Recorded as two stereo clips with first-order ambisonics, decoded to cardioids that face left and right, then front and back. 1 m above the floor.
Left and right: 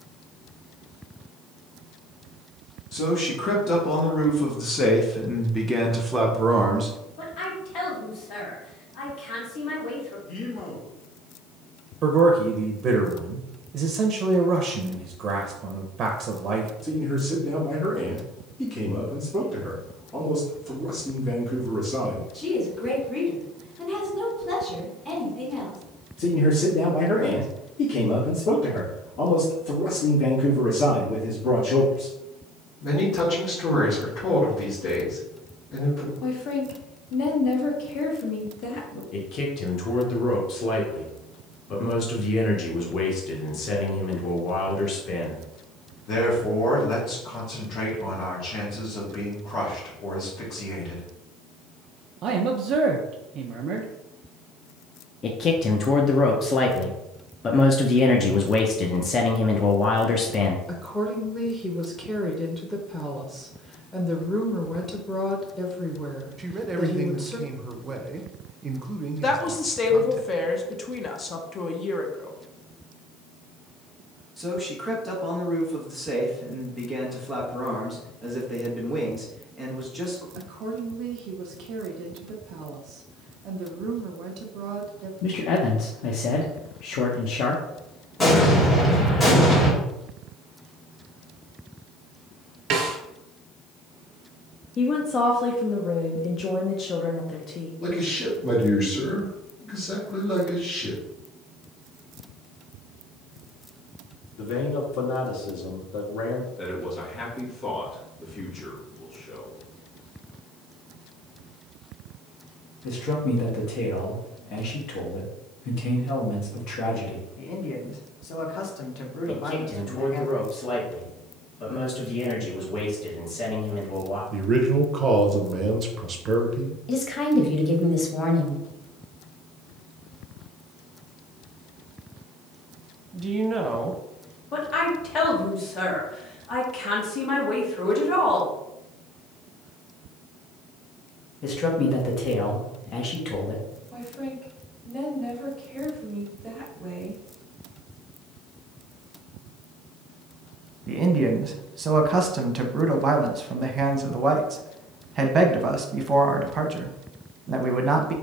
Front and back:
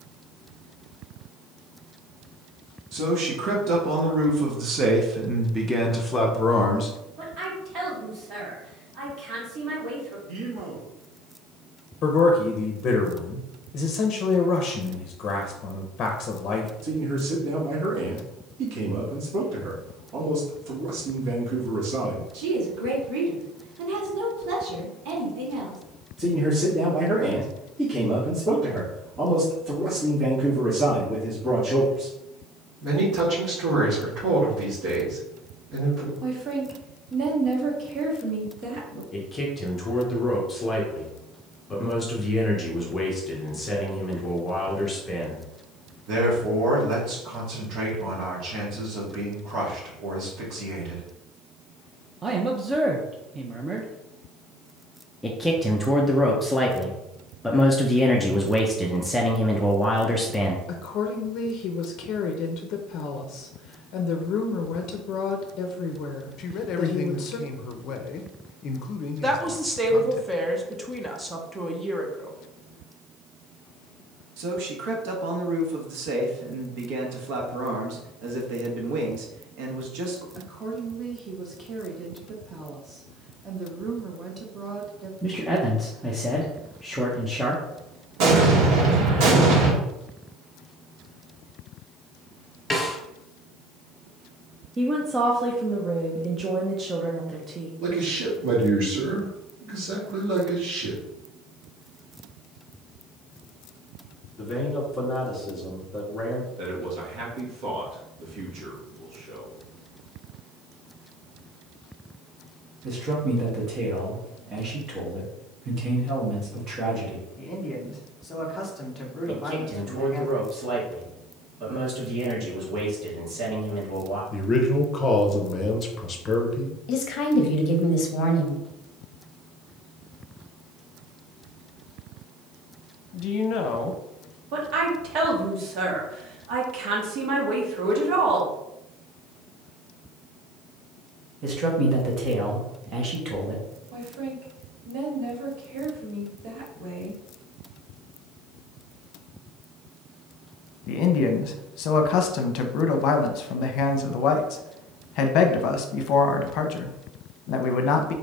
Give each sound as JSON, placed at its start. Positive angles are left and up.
{"t": 2.9, "sound": "a man speaking", "azimuth_deg": 145, "distance_m": 1.7}
{"t": 7.2, "sound": "a woman speaking", "azimuth_deg": 130, "distance_m": 2.5}
{"t": 10.3, "sound": "a man speaking", "azimuth_deg": 135, "distance_m": 1.9}
{"t": 12.0, "sound": "a man speaking", "azimuth_deg": -45, "distance_m": 0.6}
{"t": 16.8, "sound": "a man speaking", "azimuth_deg": 160, "distance_m": 1.8}
{"t": 22.3, "sound": "a woman speaking", "azimuth_deg": 175, "distance_m": 2.0}
{"t": 26.2, "sound": "a man speaking", "azimuth_deg": 110, "distance_m": 1.8}
{"t": 32.8, "sound": "a man speaking", "azimuth_deg": 130, "distance_m": 2.5}
{"t": 36.2, "sound": "a woman speaking", "azimuth_deg": 120, "distance_m": 1.5}
{"t": 39.1, "sound": "a man speaking", "azimuth_deg": 65, "distance_m": 1.0}
{"t": 46.1, "sound": "a man speaking", "azimuth_deg": 135, "distance_m": 2.0}
{"t": 52.2, "sound": "a man speaking", "azimuth_deg": -120, "distance_m": 0.5}
{"t": 55.2, "sound": "a man speaking", "azimuth_deg": 80, "distance_m": 0.5}
{"t": 60.7, "sound": "a woman speaking", "azimuth_deg": 10, "distance_m": 0.6}
{"t": 66.4, "sound": "a man speaking", "azimuth_deg": -20, "distance_m": 0.5}
{"t": 69.2, "sound": "a woman speaking", "azimuth_deg": 110, "distance_m": 0.6}
{"t": 74.4, "sound": "a man speaking", "azimuth_deg": 175, "distance_m": 1.3}
{"t": 80.3, "sound": "a woman speaking", "azimuth_deg": -115, "distance_m": 0.7}
{"t": 85.2, "sound": "a man speaking", "azimuth_deg": 85, "distance_m": 0.7}
{"t": 88.2, "sound": "an explosion", "azimuth_deg": 165, "distance_m": 1.5}
{"t": 92.7, "sound": "a snare drum", "azimuth_deg": -75, "distance_m": 1.1}
{"t": 94.8, "sound": "a woman speaking", "azimuth_deg": 125, "distance_m": 0.6}
{"t": 97.8, "sound": "a man speaking", "azimuth_deg": 160, "distance_m": 2.5}
{"t": 104.4, "sound": "a man speaking", "azimuth_deg": 85, "distance_m": 1.5}
{"t": 106.6, "sound": "a man speaking", "azimuth_deg": 155, "distance_m": 1.8}
{"t": 112.8, "sound": "a man speaking", "azimuth_deg": 120, "distance_m": 1.6}
{"t": 117.4, "sound": "a man speaking", "azimuth_deg": 80, "distance_m": 1.0}
{"t": 119.3, "sound": "a man speaking", "azimuth_deg": 140, "distance_m": 2.5}
{"t": 124.3, "sound": "a man speaking", "azimuth_deg": -45, "distance_m": 0.7}
{"t": 126.9, "sound": "a woman speaking", "azimuth_deg": 25, "distance_m": 0.8}
{"t": 133.1, "sound": "a woman speaking", "azimuth_deg": -20, "distance_m": 0.7}
{"t": 134.5, "sound": "a woman speaking", "azimuth_deg": 145, "distance_m": 1.5}
{"t": 141.4, "sound": "a man speaking", "azimuth_deg": 135, "distance_m": 1.2}
{"t": 143.9, "sound": "a woman speaking", "azimuth_deg": -175, "distance_m": 2.0}
{"t": 150.9, "sound": "a man speaking", "azimuth_deg": -25, "distance_m": 0.7}